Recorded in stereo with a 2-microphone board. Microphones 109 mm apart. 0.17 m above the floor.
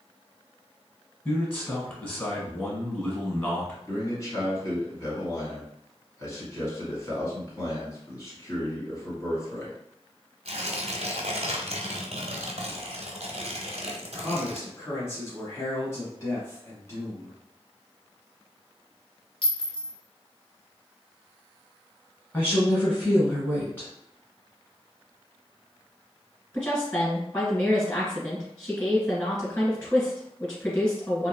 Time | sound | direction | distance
1.2 | a man speaking | 15° left (ahead or behind) | 1.3 m
3.9 | a man speaking | 30° left (ahead or behind) | 1.6 m
10.4 | tearing paper | 85° right | 0.8 m
14.0 | a man speaking | 25° left (ahead or behind) | 1.5 m
19.4 | a clink | 45° left (ahead or behind) | 1.6 m
22.3 | a woman speaking | 20° left (ahead or behind) | 1.2 m
26.5 | a woman speaking | 30° left (ahead or behind) | 1.5 m